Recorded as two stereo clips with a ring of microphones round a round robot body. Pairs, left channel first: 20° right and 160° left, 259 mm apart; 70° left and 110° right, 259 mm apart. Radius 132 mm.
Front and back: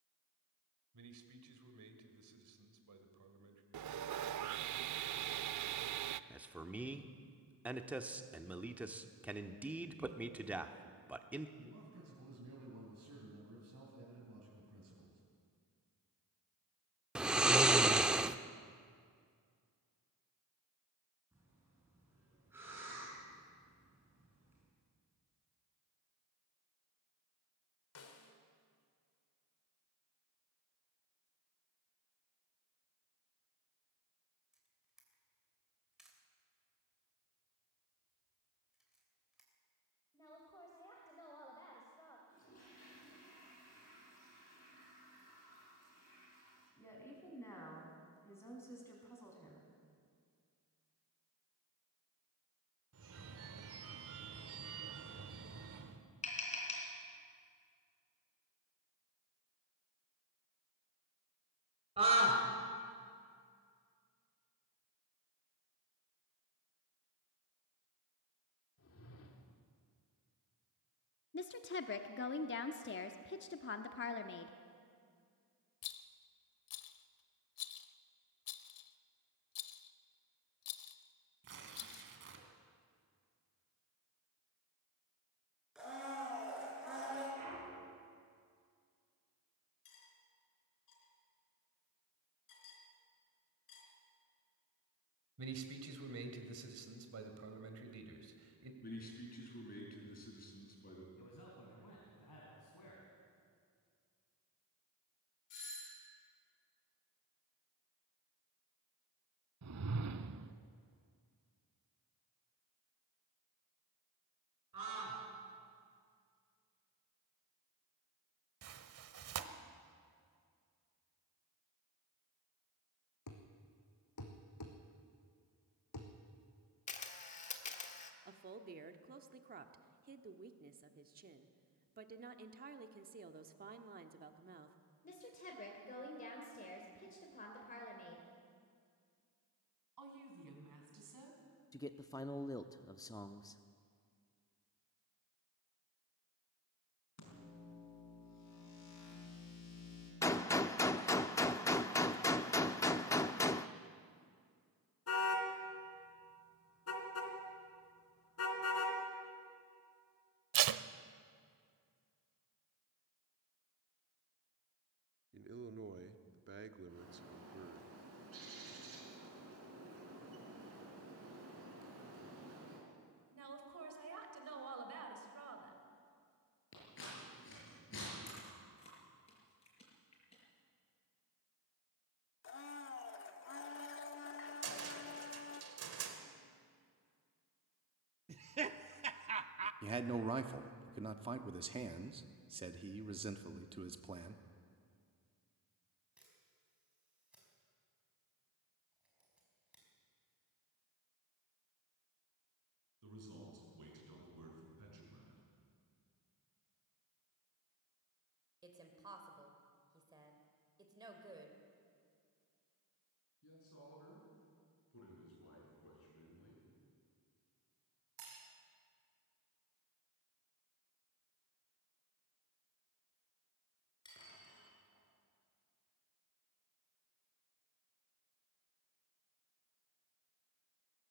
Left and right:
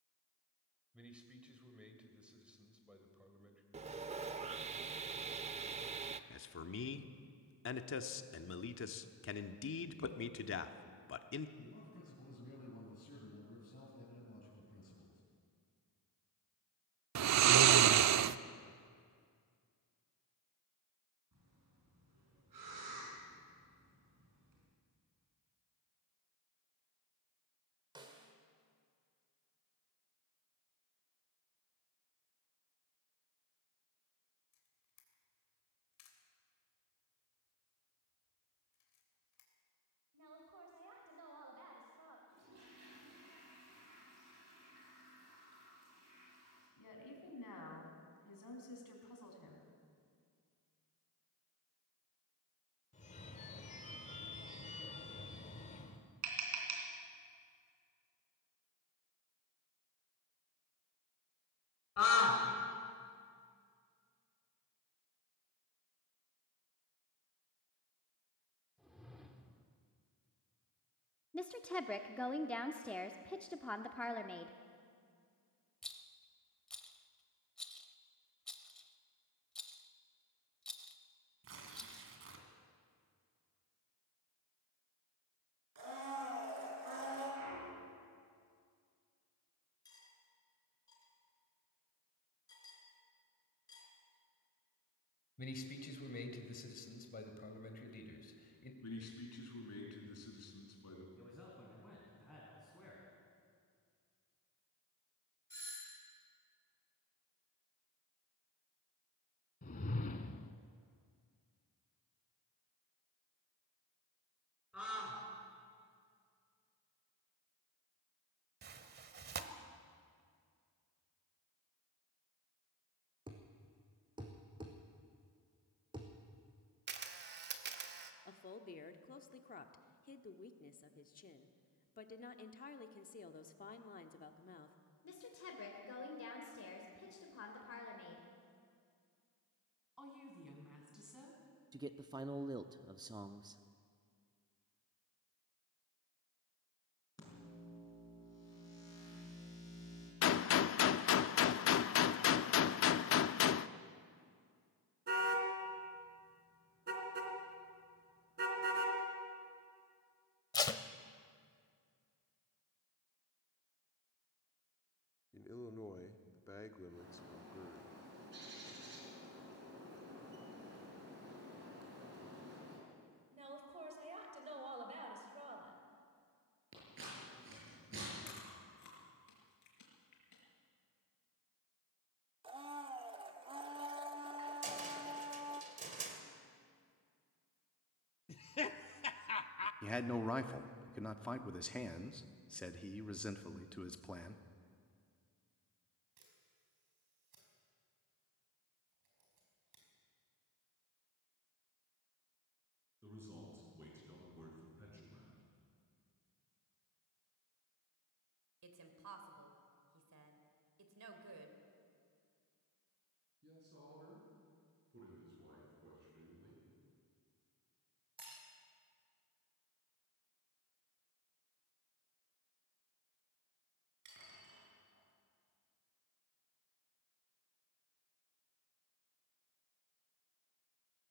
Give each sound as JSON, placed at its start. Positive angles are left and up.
{"t": 0.9, "sound": "a man speaking", "azimuth_deg": 160, "distance_m": 2.5}
{"t": 3.7, "sound": "sawing", "azimuth_deg": 180, "distance_m": 0.6}
{"t": 6.3, "sound": "a man speaking", "azimuth_deg": 75, "distance_m": 1.0}
{"t": 11.6, "sound": "a man speaking", "azimuth_deg": 125, "distance_m": 3.5}
{"t": 17.1, "sound": "snoring", "azimuth_deg": -115, "distance_m": 0.6}
{"t": 21.3, "sound": "breathing", "azimuth_deg": -120, "distance_m": 5.5}
{"t": 27.9, "sound": "a snare drum", "azimuth_deg": -40, "distance_m": 2.0}
{"t": 34.5, "sound": "a camera shutter", "azimuth_deg": 70, "distance_m": 3.0}
{"t": 40.1, "sound": "a woman speaking", "azimuth_deg": -100, "distance_m": 2.0}
{"t": 42.3, "sound": "a toilet flushing", "azimuth_deg": -85, "distance_m": 9.5}
{"t": 46.8, "sound": "a woman speaking", "azimuth_deg": 60, "distance_m": 4.5}
{"t": 52.9, "sound": "a phone ringing", "azimuth_deg": 130, "distance_m": 1.4}
{"t": 56.2, "sound": "tapping", "azimuth_deg": -90, "distance_m": 3.0}
{"t": 62.0, "sound": "a scream", "azimuth_deg": 90, "distance_m": 2.5}
{"t": 68.8, "sound": "a whoosh", "azimuth_deg": -25, "distance_m": 1.4}
{"t": 71.3, "sound": "a woman speaking", "azimuth_deg": -15, "distance_m": 0.9}
{"t": 75.8, "sound": "a rattle", "azimuth_deg": -20, "distance_m": 0.9}
{"t": 81.4, "sound": "tearing paper", "azimuth_deg": -155, "distance_m": 2.5}
{"t": 85.8, "sound": "a blender", "azimuth_deg": -115, "distance_m": 6.0}
{"t": 87.3, "sound": "a clunk", "azimuth_deg": -140, "distance_m": 6.5}
{"t": 89.8, "sound": "cutlery clinking", "azimuth_deg": -10, "distance_m": 4.0}
{"t": 95.4, "sound": "a man speaking", "azimuth_deg": 125, "distance_m": 2.5}
{"t": 98.8, "sound": "a man speaking", "azimuth_deg": 35, "distance_m": 5.0}
{"t": 101.2, "sound": "a man speaking", "azimuth_deg": -20, "distance_m": 4.5}
{"t": 105.5, "sound": "a doorbell", "azimuth_deg": -15, "distance_m": 7.5}
{"t": 109.6, "sound": "a whoosh", "azimuth_deg": 130, "distance_m": 0.9}
{"t": 114.7, "sound": "a scream", "azimuth_deg": 160, "distance_m": 8.0}
{"t": 118.6, "sound": "tearing paper", "azimuth_deg": -165, "distance_m": 1.1}
{"t": 123.3, "sound": "a thud", "azimuth_deg": -40, "distance_m": 2.5}
{"t": 126.9, "sound": "a camera shutter", "azimuth_deg": -75, "distance_m": 1.4}
{"t": 128.2, "sound": "a woman speaking", "azimuth_deg": 115, "distance_m": 1.1}
{"t": 135.0, "sound": "a woman speaking", "azimuth_deg": 35, "distance_m": 2.0}
{"t": 140.0, "sound": "a woman speaking", "azimuth_deg": 160, "distance_m": 4.5}
{"t": 141.7, "sound": "a man speaking", "azimuth_deg": -70, "distance_m": 0.6}
{"t": 147.2, "sound": "a microwave", "azimuth_deg": -10, "distance_m": 5.5}
{"t": 150.2, "sound": "a gunshot", "azimuth_deg": 55, "distance_m": 0.5}
{"t": 155.1, "sound": "a car horn", "azimuth_deg": -60, "distance_m": 2.5}
{"t": 160.5, "sound": "tape being pulled", "azimuth_deg": 145, "distance_m": 0.7}
{"t": 165.3, "sound": "a man speaking", "azimuth_deg": 140, "distance_m": 1.0}
{"t": 166.9, "sound": "a bird", "azimuth_deg": -165, "distance_m": 4.5}
{"t": 173.3, "sound": "a woman speaking", "azimuth_deg": -175, "distance_m": 3.0}
{"t": 176.7, "sound": "scissors", "azimuth_deg": -70, "distance_m": 7.5}
{"t": 178.3, "sound": "chewing", "azimuth_deg": 45, "distance_m": 4.5}
{"t": 182.4, "sound": "a blender", "azimuth_deg": -45, "distance_m": 1.0}
{"t": 184.6, "sound": "a cupboard door", "azimuth_deg": -175, "distance_m": 2.0}
{"t": 188.3, "sound": "laughter", "azimuth_deg": 115, "distance_m": 0.7}
{"t": 189.8, "sound": "a man speaking", "azimuth_deg": 145, "distance_m": 1.0}
{"t": 196.2, "sound": "a camera shutter", "azimuth_deg": -115, "distance_m": 4.5}
{"t": 203.0, "sound": "a man speaking", "azimuth_deg": 165, "distance_m": 6.5}
{"t": 208.6, "sound": "a woman speaking", "azimuth_deg": -130, "distance_m": 2.5}
{"t": 213.4, "sound": "a man speaking", "azimuth_deg": -60, "distance_m": 7.5}
{"t": 218.2, "sound": "breaking glass", "azimuth_deg": 175, "distance_m": 8.0}
{"t": 224.1, "sound": "dishes clattering", "azimuth_deg": -95, "distance_m": 6.0}